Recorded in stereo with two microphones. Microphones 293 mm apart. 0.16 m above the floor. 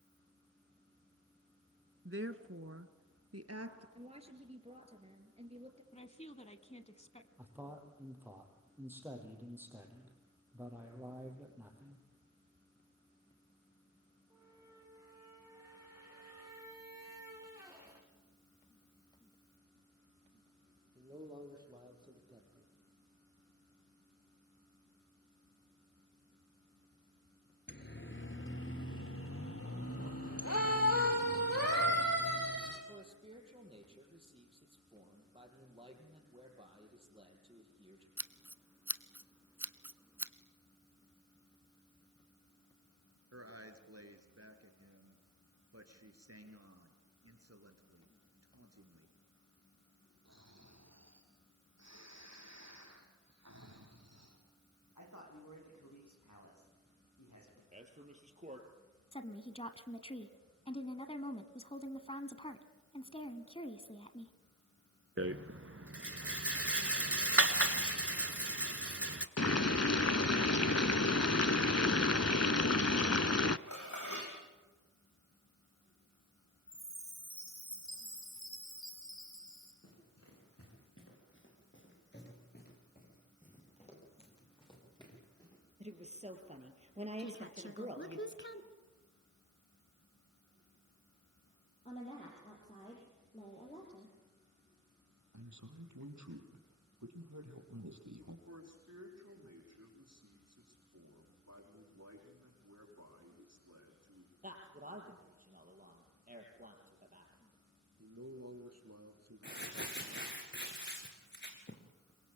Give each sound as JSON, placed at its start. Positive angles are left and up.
{"t": 2.0, "sound": "a woman speaking", "side_deg": -40, "distance_m": 1.4}
{"t": 4.0, "sound": "a woman speaking", "side_deg": -20, "distance_m": 3.0}
{"t": 5.9, "sound": "a woman speaking", "side_deg": 20, "distance_m": 1.2}
{"t": 7.4, "sound": "a man speaking", "side_deg": -5, "distance_m": 5.0}
{"t": 14.3, "sound": "a squeak", "side_deg": -10, "distance_m": 4.5}
{"t": 20.9, "sound": "a man speaking", "side_deg": -15, "distance_m": 6.0}
{"t": 27.7, "sound": "a siren", "side_deg": 35, "distance_m": 2.0}
{"t": 32.9, "sound": "a man speaking", "side_deg": -20, "distance_m": 5.5}
{"t": 38.2, "sound": "scissors", "side_deg": -5, "distance_m": 0.7}
{"t": 43.3, "sound": "a man speaking", "side_deg": -55, "distance_m": 2.5}
{"t": 50.2, "sound": "snoring", "side_deg": -60, "distance_m": 5.0}
{"t": 55.0, "sound": "a man speaking", "side_deg": 80, "distance_m": 8.0}
{"t": 57.7, "sound": "a man speaking", "side_deg": -25, "distance_m": 4.0}
{"t": 59.1, "sound": "a woman speaking", "side_deg": 20, "distance_m": 1.3}
{"t": 65.2, "sound": "a rattle", "side_deg": -50, "distance_m": 1.1}
{"t": 69.4, "sound": "boiling", "side_deg": 60, "distance_m": 0.7}
{"t": 73.7, "sound": "dishes clattering", "side_deg": 75, "distance_m": 6.0}
{"t": 76.7, "sound": "a chime", "side_deg": 70, "distance_m": 6.0}
{"t": 79.8, "sound": "running footsteps", "side_deg": 60, "distance_m": 8.5}
{"t": 85.8, "sound": "a woman speaking", "side_deg": -20, "distance_m": 3.5}
{"t": 87.2, "sound": "a woman speaking", "side_deg": 40, "distance_m": 1.7}
{"t": 91.8, "sound": "a woman speaking", "side_deg": 20, "distance_m": 6.0}
{"t": 95.3, "sound": "a man speaking", "side_deg": -75, "distance_m": 4.0}
{"t": 98.5, "sound": "a man speaking", "side_deg": -60, "distance_m": 6.0}
{"t": 104.4, "sound": "a man speaking", "side_deg": -25, "distance_m": 5.0}
{"t": 108.0, "sound": "a man speaking", "side_deg": -60, "distance_m": 3.5}
{"t": 109.4, "sound": "crumpling", "side_deg": 35, "distance_m": 4.0}